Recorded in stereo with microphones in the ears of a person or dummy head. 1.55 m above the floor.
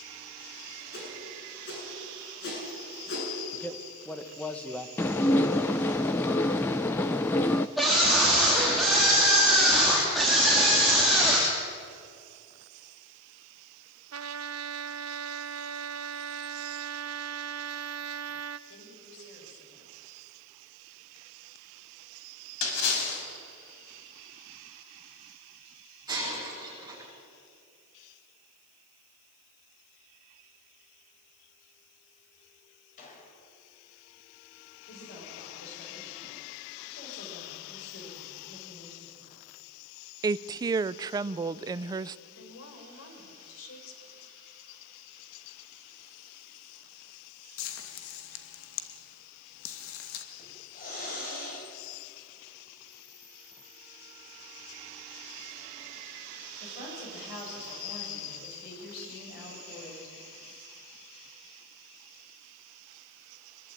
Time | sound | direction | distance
0.9 | a whoosh | 55° left (ahead or behind) | 10 m
3.5 | a man speaking | 10° left (ahead or behind) | 1.5 m
5.0 | dishes clattering | 10° left (ahead or behind) | 0.5 m
7.8 | a scream | centre (ahead or behind) | 3.5 m
14.1 | a trumpet | 80° right | 0.8 m
18.7 | a woman speaking | 65° left (ahead or behind) | 8.5 m
22.6 | a splash | 80° left | 6.5 m
26.1 | breaking glass | 20° right (ahead or behind) | 7 m
33.0 | a gunshot | 45° left (ahead or behind) | 7 m
34.9 | a woman speaking | 60° left (ahead or behind) | 7.5 m
40.2 | a woman speaking | 25° right (ahead or behind) | 0.6 m
42.3 | a woman speaking | 75° left (ahead or behind) | 5.5 m
47.6 | frying | 75° left (ahead or behind) | 2.5 m
50.4 | a hiss | 45° left (ahead or behind) | 7.5 m
56.6 | a woman speaking | 55° left (ahead or behind) | 9 m